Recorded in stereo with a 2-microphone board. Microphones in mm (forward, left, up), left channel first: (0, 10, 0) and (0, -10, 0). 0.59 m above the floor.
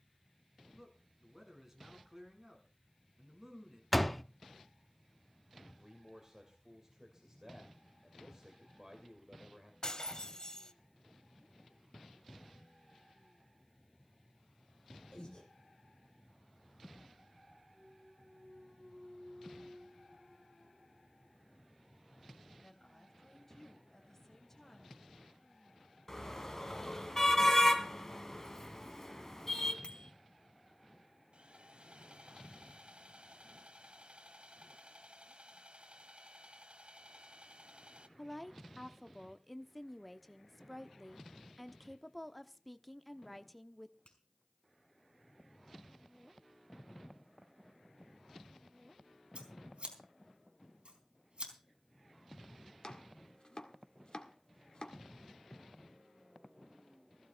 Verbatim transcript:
Look, the weather is now clearing up, and the moon is... Three more such fool's tricks as that, and we'll say goodbye to you without ever having to... And I've played you at the same time. Polite, affable, insinuating, sprightly, and capable of speaking and writing with...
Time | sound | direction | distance
0.8 | a man speaking | 15° right (ahead or behind) | 5.5 m
3.9 | a door slam | 5° left (ahead or behind) | 0.6 m
5.8 | a man speaking | 25° right (ahead or behind) | 2.5 m
9.8 | breaking glass | 40° left (ahead or behind) | 1.2 m
15.1 | breathing | 40° left (ahead or behind) | 8.5 m
17.7 | a clunk | 20° right (ahead or behind) | 6 m
22.6 | a woman speaking | 30° left (ahead or behind) | 3 m
26.1 | a car horn | 20° left (ahead or behind) | 2.5 m
29.8 | a bicycle bell | 70° left (ahead or behind) | 2 m
31.3 | sawing | 75° right (ahead or behind) | 1.2 m
38.2 | a woman speaking | 5° left (ahead or behind) | 0.8 m
44.0 | a finger snap | 80° left | 5.5 m
49.4 | scissors | 60° right (ahead or behind) | 4 m
52.8 | chopping | 55° left (ahead or behind) | 1.9 m